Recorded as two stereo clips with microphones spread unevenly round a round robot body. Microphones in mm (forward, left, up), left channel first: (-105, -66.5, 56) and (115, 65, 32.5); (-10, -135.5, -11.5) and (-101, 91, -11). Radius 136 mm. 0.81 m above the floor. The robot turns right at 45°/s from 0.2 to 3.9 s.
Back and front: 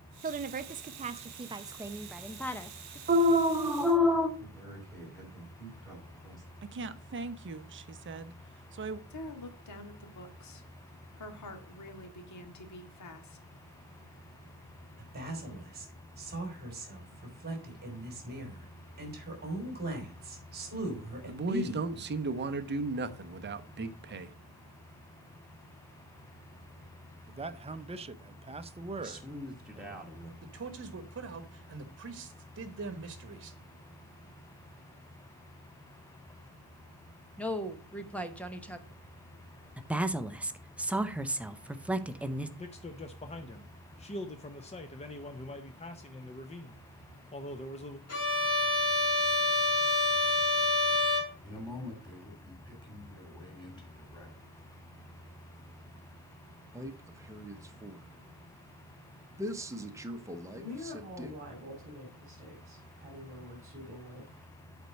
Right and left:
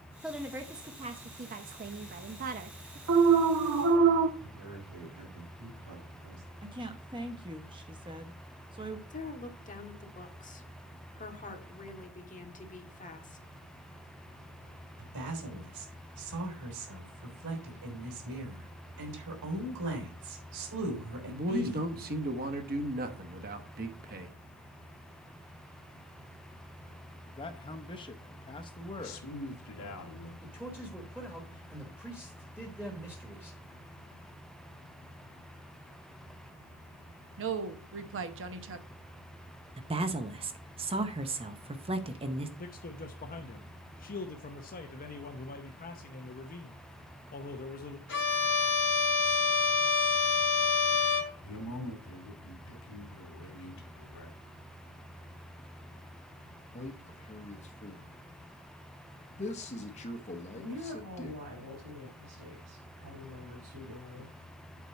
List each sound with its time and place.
0.2 s a woman speaking: 25° left, 0.5 m; by 3.0 s 145° left, 0.5 m
3.1 s an alarm: 80° left, 0.8 m; by 4.3 s 115° left, 0.8 m
4.4 s a man speaking: 120° left, 5 m
6.6 s a woman speaking: 45° left, 0.8 m
9.1 s a woman speaking: 125° right, 1.7 m
15.0 s a woman speaking: 85° left, 3.5 m
21.3 s a man speaking: 65° left, 0.9 m
27.3 s a man speaking: 10° right, 0.6 m
29.0 s a man speaking: 55° right, 1.1 m
30.4 s a man speaking: 25° left, 1.2 m
37.4 s a woman speaking: 125° left, 1.0 m
39.8 s a woman speaking: 95° left, 0.7 m
42.6 s a man speaking: 90° right, 0.7 m
48.1 s a violin: 110° right, 2.5 m
51.4 s a man speaking: 75° right, 2.5 m
56.7 s a man speaking: 30° right, 0.9 m
60.5 s a woman speaking: 95° left, 3.5 m